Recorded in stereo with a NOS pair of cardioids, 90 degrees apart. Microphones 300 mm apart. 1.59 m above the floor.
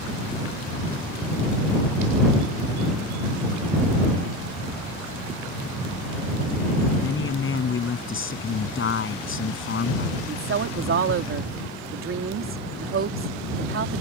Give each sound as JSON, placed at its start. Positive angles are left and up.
{"t": 7.0, "sound": "a man speaking", "azimuth_deg": 40}
{"t": 10.3, "sound": "a woman speaking", "azimuth_deg": -45}